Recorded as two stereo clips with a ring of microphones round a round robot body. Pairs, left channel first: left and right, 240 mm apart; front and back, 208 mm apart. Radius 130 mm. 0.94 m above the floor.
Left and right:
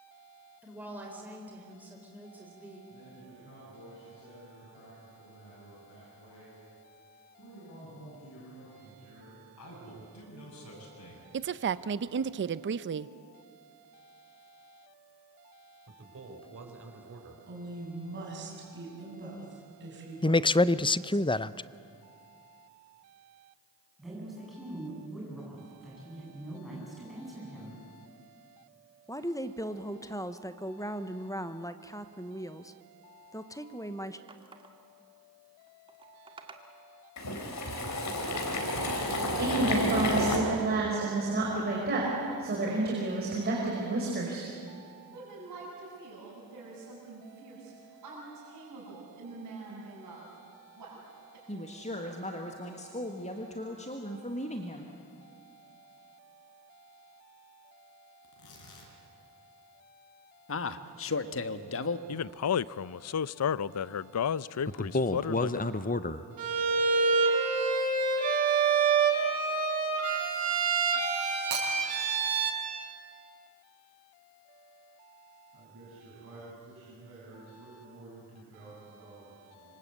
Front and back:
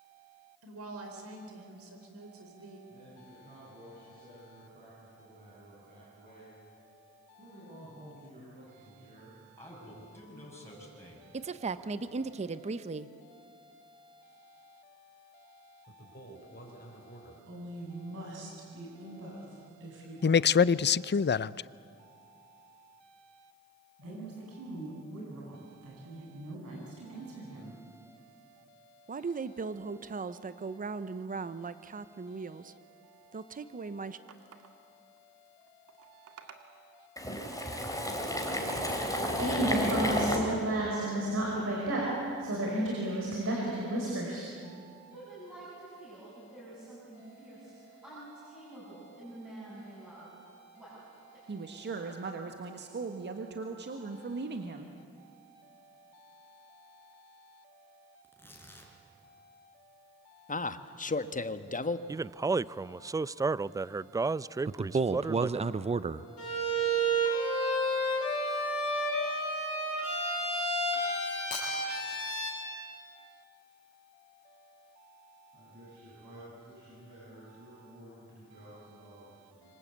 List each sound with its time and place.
0.6 s a woman speaking: 175° right, 5 m
2.9 s a man speaking: 130° left, 10 m
9.6 s a man speaking: 80° left, 7 m
11.3 s a woman speaking: 125° right, 0.8 m
15.9 s a man speaking: 55° right, 4.5 m
17.5 s a woman speaking: 135° right, 7 m
20.2 s a man speaking: 25° left, 0.5 m
24.0 s a woman speaking: straight behind, 9 m
29.1 s a woman speaking: 160° left, 1.0 m
34.3 s a running tap: 160° right, 1.8 m
37.2 s boiling: 75° left, 3.5 m
39.4 s a woman speaking: 140° right, 5 m
45.1 s a woman speaking: 95° right, 7 m
51.5 s a woman speaking: 150° left, 1.6 m
58.2 s tearing paper: 80° left, 4.5 m
60.5 s a man speaking: 55° left, 1.1 m
62.1 s a man speaking: 105° left, 0.5 m
64.7 s a man speaking: 130° left, 0.7 m
66.4 s a violin: 30° right, 6.5 m
71.5 s breaking glass: 60° right, 6 m
75.5 s a man speaking: 130° right, 9.5 m